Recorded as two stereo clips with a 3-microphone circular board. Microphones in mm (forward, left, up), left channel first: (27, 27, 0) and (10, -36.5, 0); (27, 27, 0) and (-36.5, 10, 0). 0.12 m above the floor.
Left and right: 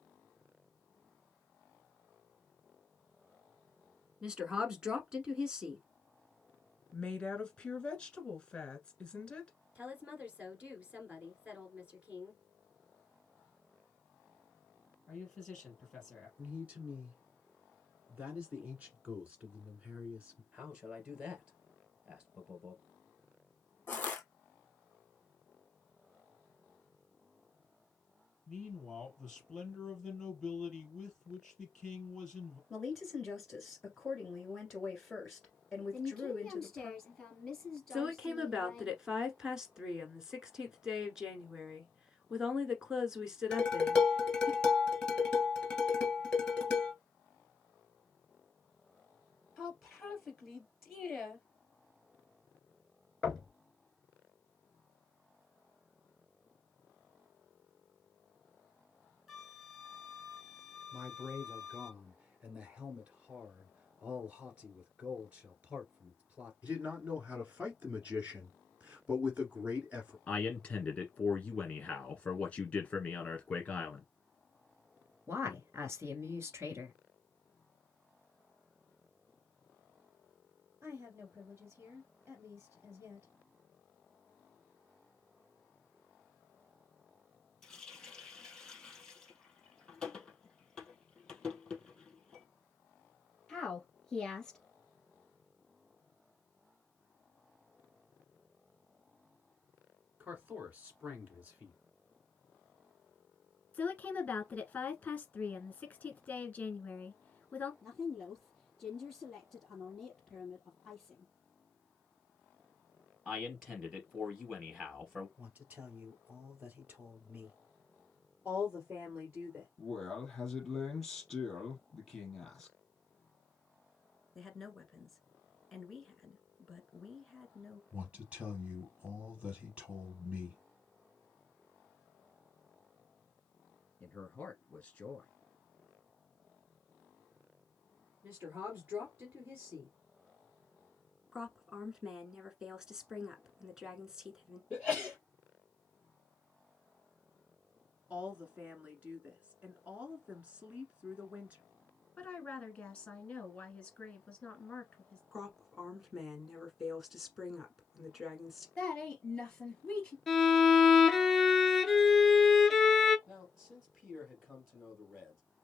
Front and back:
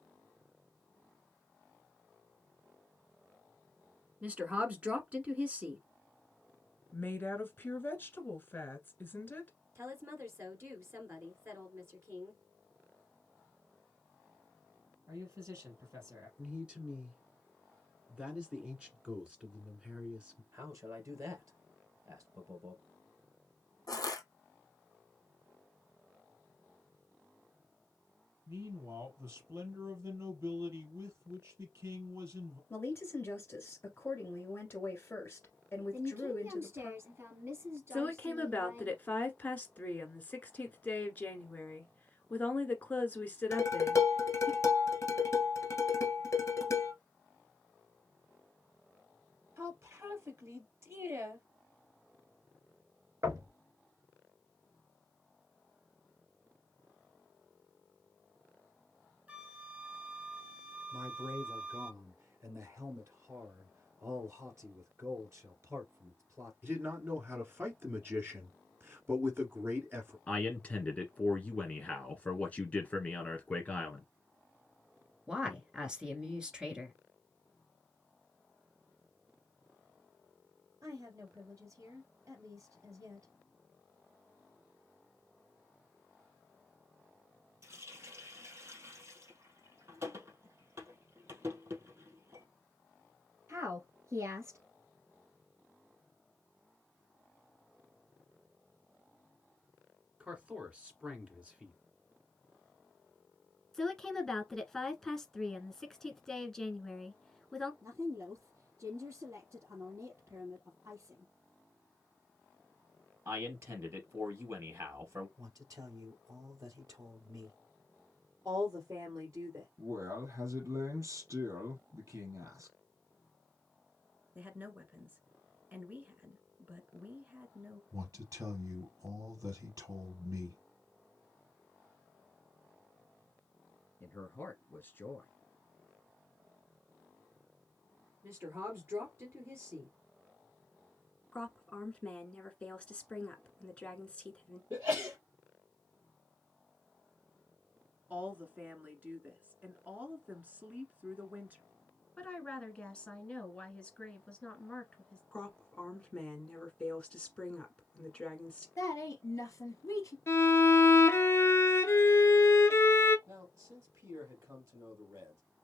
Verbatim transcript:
Mister Hobbs dropped into his seat. Made out of pure vegetable fats, isn't it? Tell its mother so, do, somebody, said old Mister King. Are you a physician, Professor? Knee to me. That is the ancient ghost of the Memharius. How shall I do that? Asked Popopo. Meanwhile, the splendor of the nobility with which the king was involved. Meletus and Justice accordingly went away first, and withdrew into the and found Missus So it came about that at five past three on the sixteenth day of January, with only the clothes we stood up in, how perfectly dear! My brave are gone, and the helmet hard, all haughty with gold, shall part from its plot. He did not know how to fight the magician, but with a great effort. I intended it for you anyhow, for what you did for me on Earthquake Island. Why? Asked the amused trader. I have no privileges here, at least as yet. How? He asked. Carthoris sprang to his feet. So it came about that at five past three on the sixteenth day of January, with all... Nothing loath, Ginger selected an ornate pyramid of icing. I intended it for you anyhow, for... Want to tell you all that he told me. All the family do that. Well, has it lain still? The king asked. They had no weapons, and we had, but we had no... Want to tell you all that he told me. In her heart was joy. Mister Hobbs dropped into his seat. A crop of armed men never fails to spring up when the dragon's teeth have been... All the family do this, and all of them sleep through the winter. But I rather guess I know why his grave was not marked with his... Crop of armed men never fails to spring up when the dragon's... That ain't nothing. We can... Now, since Peter had come to know the Reds,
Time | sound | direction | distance
4.2 | a woman speaking | 160° right | 1.2 m
6.9 | a woman speaking | 15° left | 1.2 m
9.8 | a woman speaking | 170° right | 1.8 m
15.1 | a man speaking | 165° left | 3.5 m
16.4 | a man speaking | 115° right | 1.7 m
20.5 | a man speaking | 175° right | 2.5 m
23.9 | crushing | 10° left | 1.3 m
28.5 | a man speaking | 165° left | 3.5 m
32.7 | a woman speaking | 20° right | 1.8 m
35.9 | a woman speaking | 160° left | 2.5 m
37.9 | a woman speaking | 30° right | 1.3 m
43.5 | dishes clattering | straight ahead | 1.5 m
49.6 | a woman speaking | 170° left | 2.5 m
53.2 | knocking | 160° left | 3 m
59.3 | a flute | 170° left | 0.9 m
60.9 | a man speaking | 170° right | 2.5 m
66.6 | a man speaking | 155° right | 1.3 m
70.3 | a man speaking | 40° left | 1.7 m
75.3 | a woman speaking | 90° right | 1.4 m
80.8 | a woman speaking | 155° right | 1.8 m
87.6 | a running tap | 155° left | 2.5 m
93.5 | a woman speaking | 155° left | 2.5 m
100.2 | a man speaking | 120° right | 1.8 m
103.7 | a woman speaking | 90° left | 1.4 m
107.8 | a woman speaking | 160° left | 3 m
113.2 | a man speaking | 170° left | 3 m
115.4 | a man speaking | 170° right | 2 m
118.5 | a woman speaking | 170° right | 1.9 m
119.8 | a man speaking | 160° left | 3.5 m
124.3 | a woman speaking | 160° left | 1.3 m
127.9 | a man speaking | straight behind | 3.5 m
134.0 | a man speaking | 20° left | 1.4 m
138.2 | a woman speaking | 150° right | 1.7 m
141.3 | a woman speaking | 35° right | 1.1 m
144.7 | a sneeze | straight behind | 3 m
148.1 | a woman speaking | 140° right | 1.1 m
152.2 | a woman speaking | 50° left | 1.2 m
155.3 | a woman speaking | 25° right | 1.2 m
158.8 | a woman speaking | 5° right | 1.9 m
160.3 | a violin | 15° right | 0.7 m
163.3 | a man speaking | 170° left | 3 m